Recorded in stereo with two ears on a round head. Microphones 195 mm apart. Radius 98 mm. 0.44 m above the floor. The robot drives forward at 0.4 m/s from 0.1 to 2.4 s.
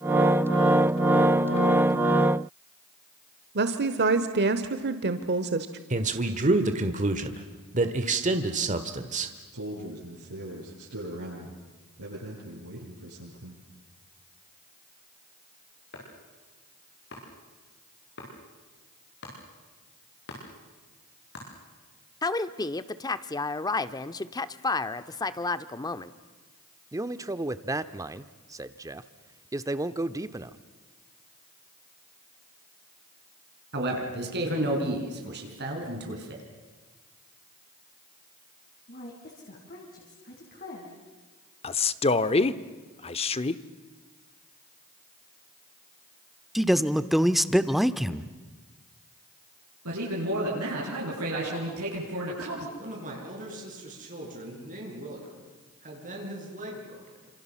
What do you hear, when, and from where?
3.5 s a woman speaking: 50° right (ahead or behind), 1.3 m
5.9 s a man speaking: 35° right (ahead or behind), 1.5 m
9.5 s a man speaking: 80° right, 8.5 m
15.9 s chopping: 50° left (ahead or behind), 8.5 m
22.2 s a woman speaking: 20° left (ahead or behind), 0.8 m
26.9 s a man speaking: 15° right (ahead or behind), 0.8 m
33.7 s a man speaking: 50° right (ahead or behind), 5.5 m
38.9 s a woman speaking: 45° left (ahead or behind), 4 m
41.6 s a man speaking: 25° left (ahead or behind), 0.9 m
46.5 s a man speaking: centre (ahead or behind), 0.8 m
49.9 s a man speaking: 75° right (ahead or behind), 8.5 m
52.8 s a man speaking: 35° right (ahead or behind), 7.5 m